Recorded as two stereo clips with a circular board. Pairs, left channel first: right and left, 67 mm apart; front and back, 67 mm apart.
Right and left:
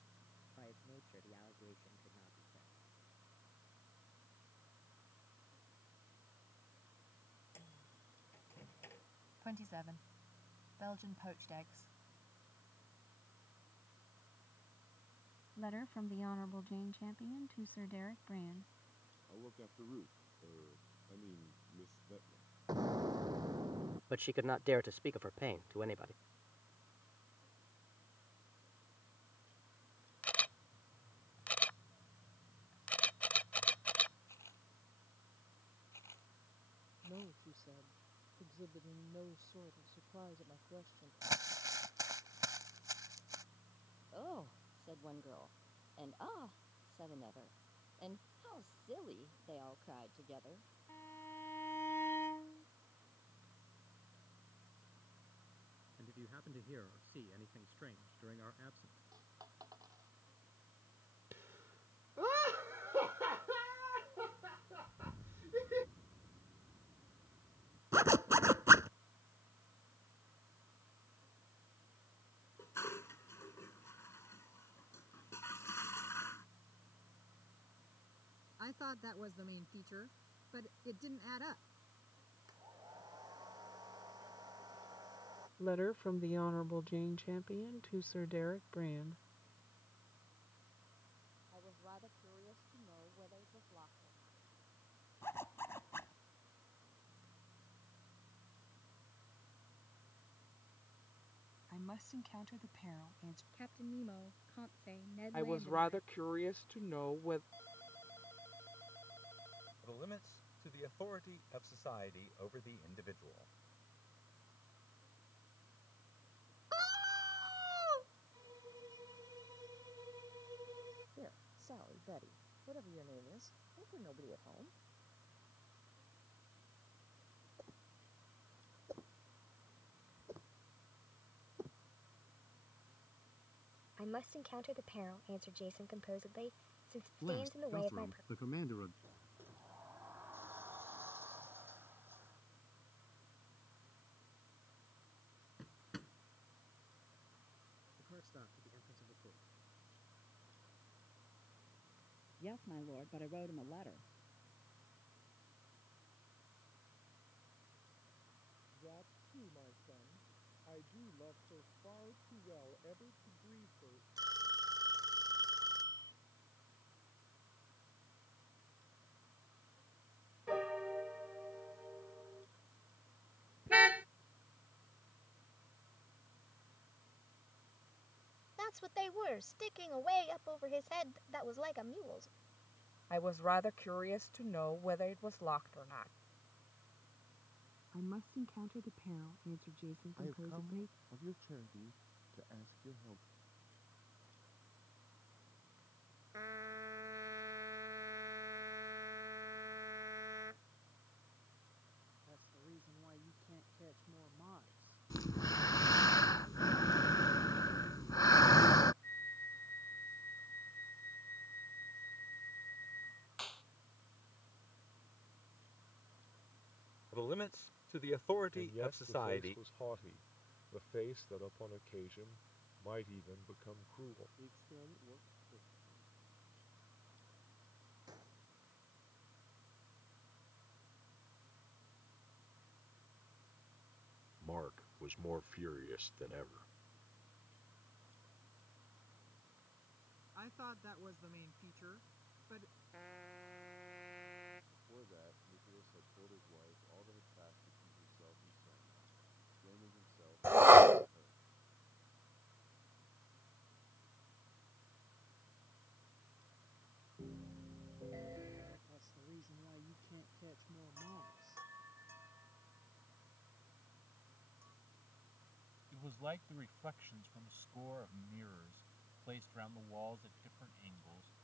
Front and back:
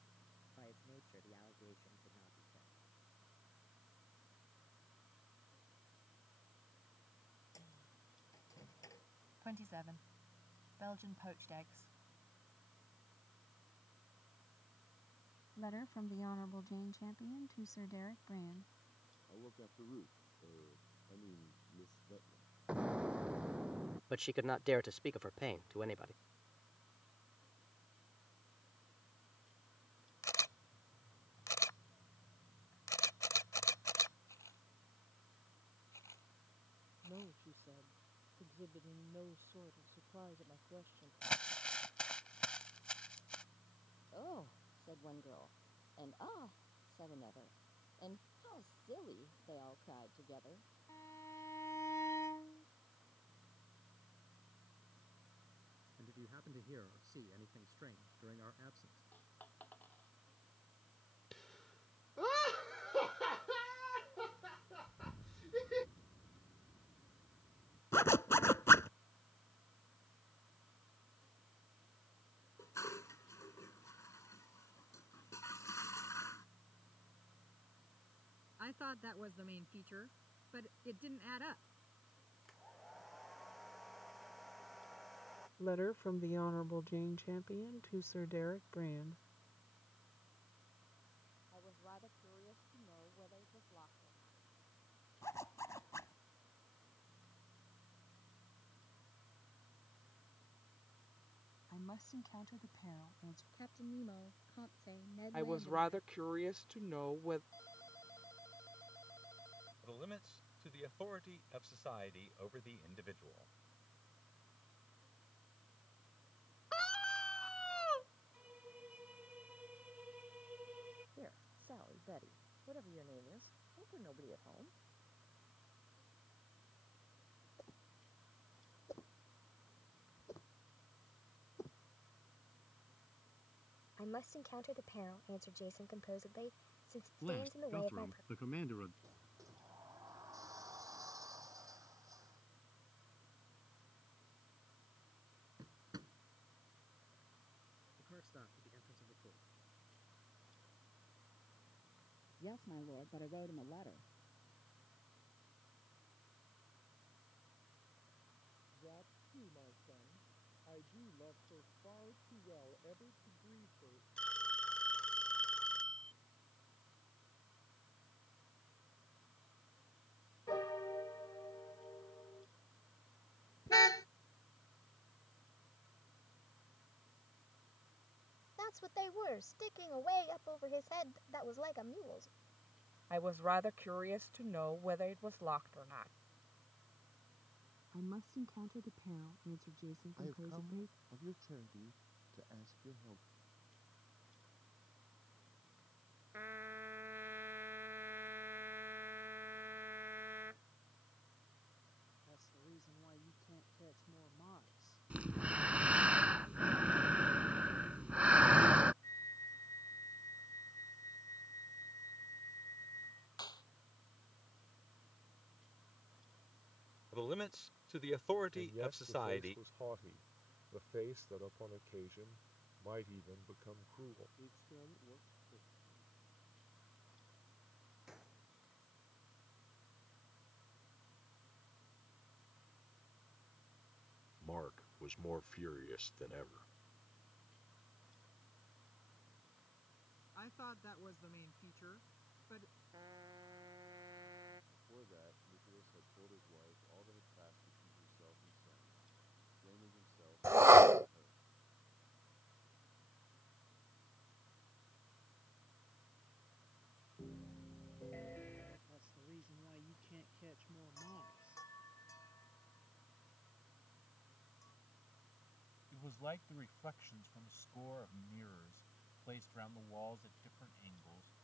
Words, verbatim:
By its nature, the allegation could not be checked. twenty-seven. Belgian poached eggs. Letter from the Honorable Jane Champion to Sir Derek Brand. I work after Ruth. Uh, I mean, Miss Vetla. But she could not dare to speak of her pain to anybody. No, she said, exhibiting no sort of surprise at my question. Oh, said one girl, and ah, said another, and how silly, they all cried together. And if you happen to hear or see anything strange during our absence, I thought that was the main feature, but it didn't add up. Letter from the Honorable Jane Champion to Sir Derek Brand. I was rather curious to know whether it was locked or not. I must encounter the peril, answered Captain Nemo. Can't say Ned I was rather curious to know whether... The limits to the authority of society over the individual. Here, Sally, Betty, whatever your name is, hope there's nobody at home. I must encounter the peril, answered Jason composedly, since it stands Last, in the way Guthrum, of my... the commander of... The car stopped at the entrance of the court. Yes, my lord, but I wrote him a letter. That's true, my son. I do love her far too well ever to grieve her. That's what they were, sticking away up over his head that was like a mule's. I was rather curious to know whether it was locked or not. I must encounter the peril, answered Jason composedly. I have come of your charity to ask your help. That's the reason why you can't catch more moths. The limits to the authority and yet of society. The face was haughty, the face that upon occasion might even become cruel. The experiment worked perfectly. Mark was more furious than ever. I thought that was the main feature, but... Before that, Nicholas had told his wife all that had passed between himself and Sam, blaming himself for her. That's the reason why you can't catch more moths. It was like the reflections from a score of mirrors placed round the walls at different angles,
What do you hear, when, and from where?
0.6 s a man speaking: 45° right
7.5 s a microwave: 35° right
9.4 s a woman speaking: 135° left
15.6 s a woman speaking: 30° right
19.3 s a man speaking: 5° right
22.7 s an explosion: 105° left
24.1 s a man speaking: 105° left
30.2 s a camera shutter: 25° right
34.3 s a camera shutter: 45° right
37.0 s a woman speaking: 125° left
41.2 s crumpling: 70° left
44.1 s a woman speaking: 10° left
50.9 s a violin: 40° right
56.0 s a man speaking: 150° left
59.1 s a dropped coin: 60° left
61.3 s laughter: 80° left
64.9 s an explosion: 30° left
67.9 s a zipper: 45° left
72.6 s dishes clattering: 40° right
78.6 s a woman speaking: 115° left
82.5 s a hair dryer: 90° left
85.6 s a woman speaking: 35° right
91.5 s a woman speaking: 50° left
95.2 s a zipper: 40° right
101.7 s a woman speaking: straight ahead
103.5 s a woman speaking: 20° right
105.3 s a woman speaking: 115° right
107.5 s a ringtone: 40° right
109.8 s a man speaking: 105° right
116.7 s a scream: 75° left
118.3 s a violin: 110° left
121.2 s a woman speaking: 115° left
127.6 s a whoosh: 40° left
134.0 s a woman speaking: 25° left
137.2 s a man speaking: 70° right
139.0 s a sliding door: 145° left
145.6 s a drawer: straight behind
148.0 s a man speaking: 100° left
152.4 s a woman speaking: 25° right
158.7 s a woman speaking: 40° right
164.2 s a phone ringing: 75° left
170.5 s a piano: 20° left
173.7 s a car horn: 25° left
178.6 s a woman speaking: 5° right
183.1 s a woman speaking: 130° right
187.9 s a woman speaking: 150° left
190.2 s a man speaking: 145° left
196.3 s a trumpet: 120° left
202.3 s a woman speaking: 25° left
205.1 s breathing: 110° right
209.0 s a flute: 35° right
213.4 s a clap: 5° right
217.1 s a man speaking: 100° right
218.6 s a man speaking: 150° right
224.4 s a man speaking: 40° left
228.1 s a gunshot: 95° left
234.4 s a man speaking: 60° left
240.3 s a woman speaking: 45° left
242.9 s a trumpet: straight behind
244.7 s a man speaking: 135° left
250.4 s a whoosh: 140° left
257.2 s a piano: 65° left
258.9 s a woman speaking: 105° left
261.0 s a chime: 35° left
265.9 s a man speaking: 40° left